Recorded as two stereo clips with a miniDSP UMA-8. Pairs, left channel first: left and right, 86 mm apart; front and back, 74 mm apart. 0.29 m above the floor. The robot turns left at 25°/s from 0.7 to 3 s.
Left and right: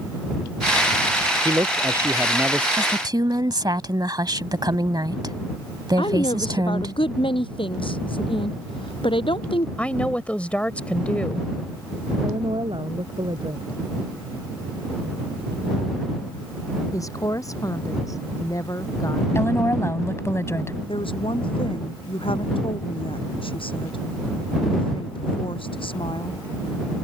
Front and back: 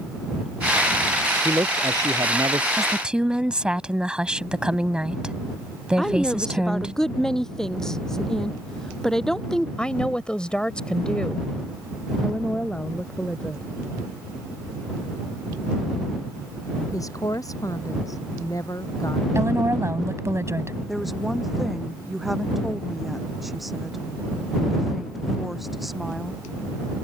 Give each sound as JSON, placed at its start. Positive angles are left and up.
{"t": 1.4, "sound": "a man speaking", "azimuth_deg": -135}
{"t": 2.8, "sound": "a woman speaking", "azimuth_deg": -100}
{"t": 6.0, "sound": "a woman speaking", "azimuth_deg": 85}
{"t": 9.8, "sound": "a woman speaking", "azimuth_deg": 50}
{"t": 12.2, "sound": "a woman speaking", "azimuth_deg": -80}
{"t": 16.9, "sound": "a woman speaking", "azimuth_deg": 40}
{"t": 19.4, "sound": "a woman speaking", "azimuth_deg": 140}
{"t": 20.9, "sound": "a woman speaking", "azimuth_deg": 90}